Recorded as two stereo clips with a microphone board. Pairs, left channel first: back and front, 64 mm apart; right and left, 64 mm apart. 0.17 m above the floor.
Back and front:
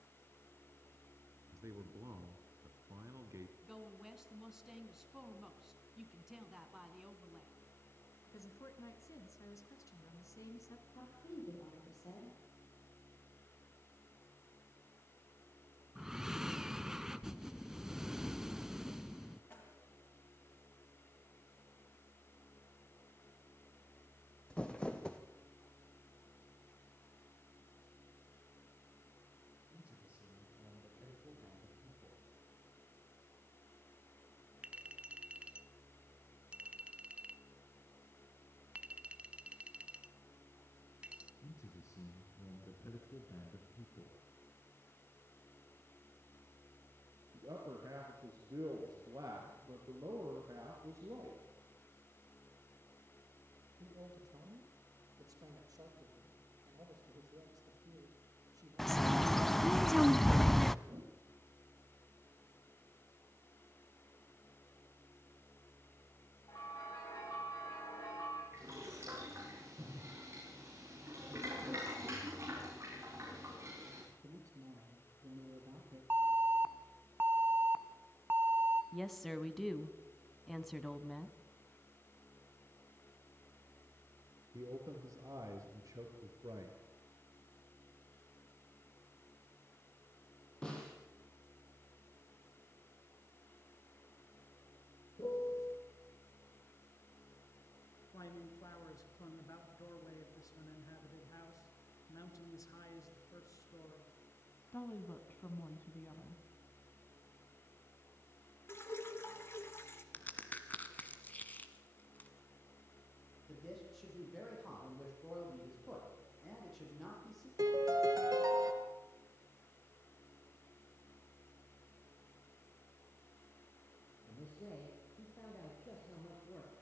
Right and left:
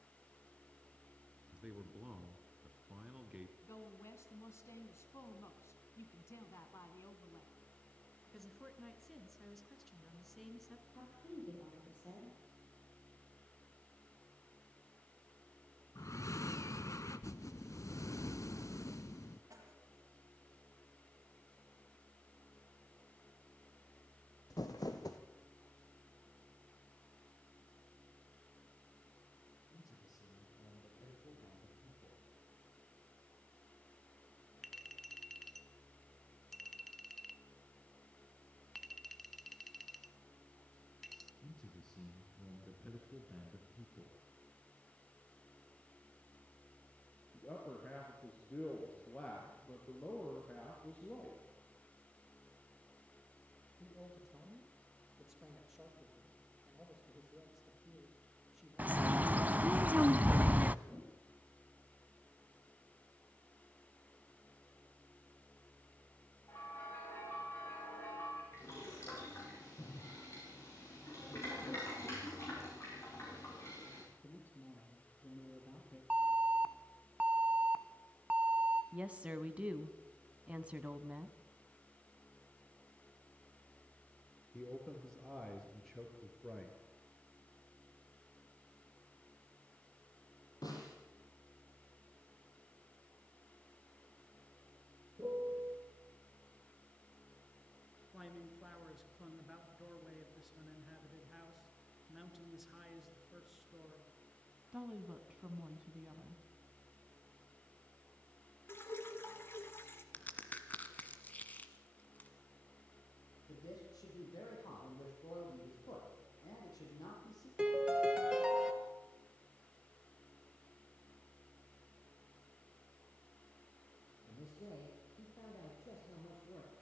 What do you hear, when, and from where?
1.5 s a man speaking: 20° left, 2 m
3.6 s a woman speaking: 80° right, 2 m
8.3 s a woman speaking: 175° right, 2.5 m
10.9 s a woman speaking: 155° right, 7 m
15.9 s breathing: 80° right, 0.9 m
19.5 s keys jangling: 125° left, 4.5 m
24.5 s crumpling: 105° right, 1.8 m
29.7 s a man speaking: 70° right, 7 m
34.6 s a clink: 15° right, 0.6 m
41.4 s a man speaking: 165° right, 2.5 m
47.3 s a man speaking: 20° right, 3.5 m
53.8 s a man speaking: 5° left, 5 m
58.8 s a bird: 100° left, 0.5 m
60.9 s a whoosh: 30° right, 5 m
66.5 s a bell: 145° right, 5.5 m
68.5 s boiling: 45° right, 8.5 m
74.2 s a man speaking: 30° right, 5 m
76.1 s an alarm: 35° left, 0.8 m
78.9 s a woman speaking: 95° left, 1.0 m
84.5 s a man speaking: 5° right, 3.5 m
90.6 s a snare drum: 105° right, 6.5 m
95.2 s a piano: 150° left, 3 m
98.1 s a man speaking: 175° left, 3 m
104.7 s a woman speaking: 155° left, 1.4 m
108.7 s dripping: 135° right, 1.8 m
110.1 s a crack: 135° right, 1.8 m
113.5 s a man speaking: 90° right, 8 m
117.6 s a piano: 15° left, 2.5 m
124.2 s a man speaking: 120° right, 4 m